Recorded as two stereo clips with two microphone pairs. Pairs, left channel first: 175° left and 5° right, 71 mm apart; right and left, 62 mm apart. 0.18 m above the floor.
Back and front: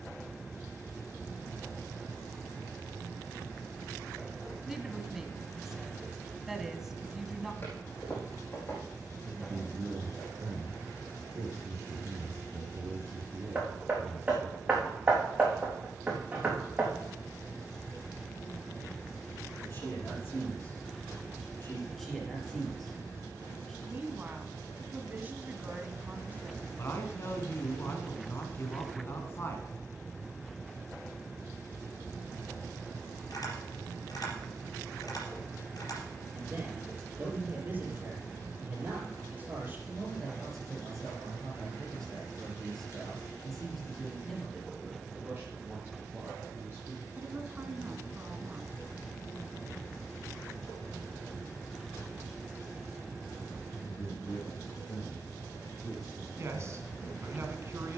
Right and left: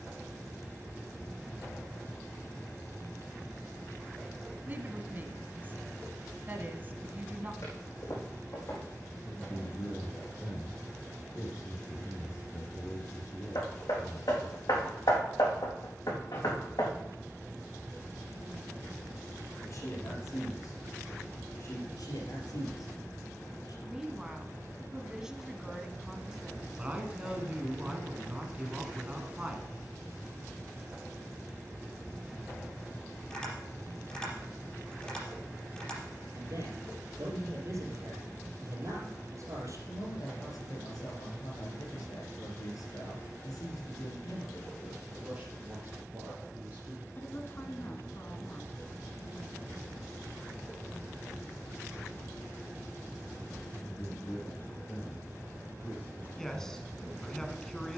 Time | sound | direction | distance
4.7 | a woman speaking | 75° left | 1.2 m
7.6 | a toilet flushing | 130° right | 5.5 m
9.2 | a man speaking | 50° right | 2.5 m
13.6 | hammering | 75° right | 3.5 m
19.6 | a man speaking | 135° right | 5 m
21.9 | a man speaking | 100° right | 4 m
23.9 | a woman speaking | 15° left | 1.2 m
26.8 | a man speaking | 155° left | 2 m
33.3 | tapping | 170° right | 4.5 m
36.3 | a man speaking | 55° left | 4 m
39.9 | a man speaking | 105° right | 3.5 m
45.1 | a man speaking | 45° left | 2.5 m
47.1 | a woman speaking | 55° right | 1.5 m
53.7 | a man speaking | 150° right | 3.5 m
56.4 | a man speaking | 15° right | 1.5 m